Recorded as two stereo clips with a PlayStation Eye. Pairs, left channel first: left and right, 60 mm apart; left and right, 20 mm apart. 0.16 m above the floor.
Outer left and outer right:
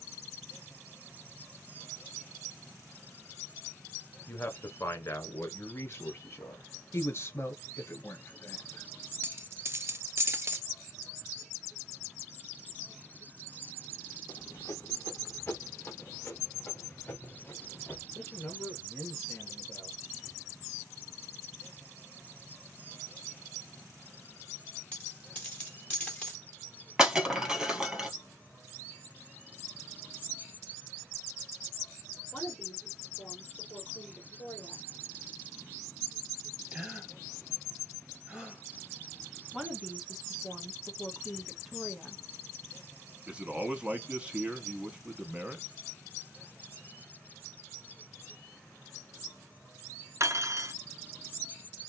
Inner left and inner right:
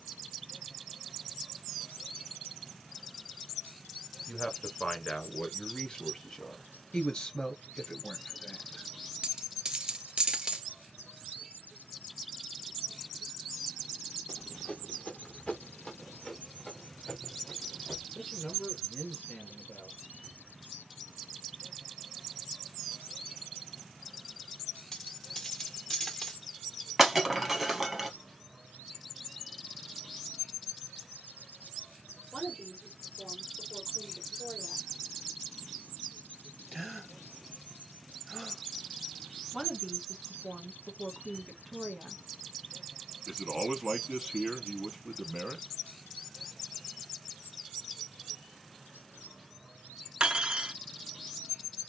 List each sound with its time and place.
4.3 s a man speaking: 30° left (ahead or behind), 1.4 m; by 6.7 s 35° left (ahead or behind), 3 m
6.9 s a man speaking: 40° left (ahead or behind), 2.5 m
9.2 s a dropped coin: 40° right (ahead or behind), 0.8 m
14.3 s running footsteps: 45° left (ahead or behind), 1.6 m; by 18.1 s 25° left (ahead or behind), 3.5 m
18.1 s a man speaking: 30° left (ahead or behind), 2.5 m
24.9 s a dropped coin: 20° left (ahead or behind), 3.5 m
27.0 s breaking glass: 10° right (ahead or behind), 2 m
32.3 s a woman speaking: 25° left (ahead or behind), 3.5 m
36.7 s a gasp: 10° right (ahead or behind), 1.9 m
39.5 s a woman speaking: 5° right (ahead or behind), 1.6 m
43.3 s a man speaking: 20° right (ahead or behind), 1.1 m
50.2 s cutlery clinking: 50° right (ahead or behind), 0.9 m